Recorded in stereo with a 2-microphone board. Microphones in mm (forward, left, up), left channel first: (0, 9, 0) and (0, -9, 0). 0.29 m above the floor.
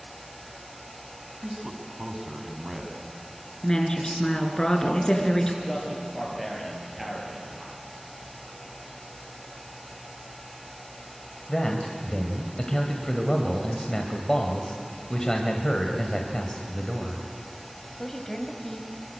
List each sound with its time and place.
1.4 s a man speaking: 25° right (ahead or behind), 2.5 m
3.6 s a woman speaking: 35° left (ahead or behind), 3.5 m
5.6 s a man speaking: 5° right (ahead or behind), 6.5 m
11.5 s a man speaking: 30° left (ahead or behind), 1.7 m
18.0 s a woman speaking: 15° left (ahead or behind), 1.7 m